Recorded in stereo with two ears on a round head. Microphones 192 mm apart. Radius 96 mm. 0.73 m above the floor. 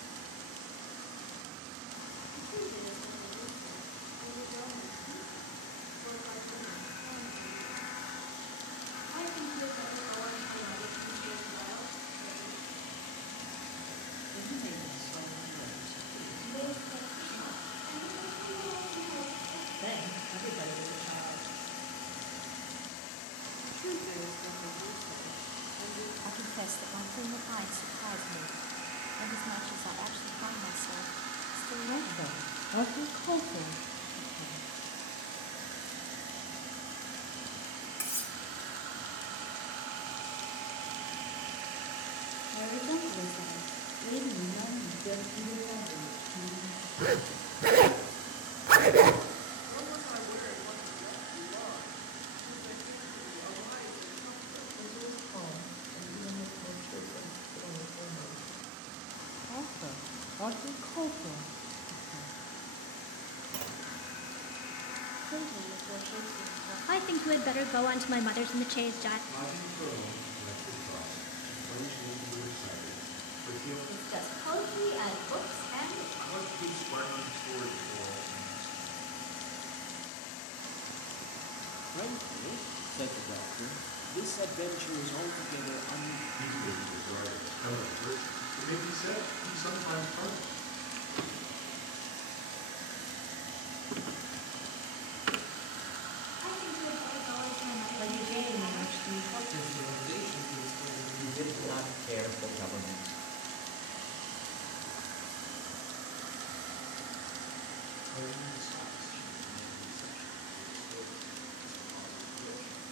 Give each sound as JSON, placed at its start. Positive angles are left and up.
{"t": 2.3, "sound": "a woman speaking", "side_deg": 55, "distance_m": 2.0}
{"t": 9.1, "sound": "a woman speaking", "side_deg": 75, "distance_m": 4.5}
{"t": 14.3, "sound": "a woman speaking", "side_deg": 45, "distance_m": 2.0}
{"t": 16.4, "sound": "a woman speaking", "side_deg": 35, "distance_m": 3.5}
{"t": 19.8, "sound": "a woman speaking", "side_deg": 45, "distance_m": 2.5}
{"t": 23.6, "sound": "a woman speaking", "side_deg": 45, "distance_m": 1.5}
{"t": 26.2, "sound": "a woman speaking", "side_deg": -25, "distance_m": 0.9}
{"t": 31.9, "sound": "a woman speaking", "side_deg": 40, "distance_m": 0.7}
{"t": 38.0, "sound": "cutlery clinking", "side_deg": 10, "distance_m": 1.4}
{"t": 42.5, "sound": "a woman speaking", "side_deg": 30, "distance_m": 1.3}
{"t": 45.4, "sound": "a woman speaking", "side_deg": 10, "distance_m": 4.0}
{"t": 47.0, "sound": "a zipper", "side_deg": -40, "distance_m": 0.6}
{"t": 49.7, "sound": "a woman speaking", "side_deg": -50, "distance_m": 1.9}
{"t": 54.8, "sound": "a woman speaking", "side_deg": 25, "distance_m": 2.5}
{"t": 59.5, "sound": "a woman speaking", "side_deg": 10, "distance_m": 0.8}
{"t": 63.5, "sound": "a clunk", "side_deg": -60, "distance_m": 0.6}
{"t": 65.3, "sound": "a woman speaking", "side_deg": -15, "distance_m": 1.0}
{"t": 66.9, "sound": "a woman speaking", "side_deg": 45, "distance_m": 0.6}
{"t": 69.3, "sound": "a man speaking", "side_deg": 20, "distance_m": 6.5}
{"t": 73.9, "sound": "a woman speaking", "side_deg": 70, "distance_m": 2.5}
{"t": 76.2, "sound": "a man speaking", "side_deg": 55, "distance_m": 3.5}
{"t": 81.9, "sound": "a man speaking", "side_deg": 30, "distance_m": 1.1}
{"t": 86.4, "sound": "a man speaking", "side_deg": 60, "distance_m": 4.5}
{"t": 91.0, "sound": "a drawer", "side_deg": -60, "distance_m": 0.8}
{"t": 96.4, "sound": "a woman speaking", "side_deg": 80, "distance_m": 3.5}
{"t": 98.0, "sound": "a woman speaking", "side_deg": -10, "distance_m": 1.8}
{"t": 99.5, "sound": "a man speaking", "side_deg": 75, "distance_m": 6.5}
{"t": 101.2, "sound": "a man speaking", "side_deg": 20, "distance_m": 3.5}
{"t": 108.1, "sound": "a man speaking", "side_deg": 75, "distance_m": 4.5}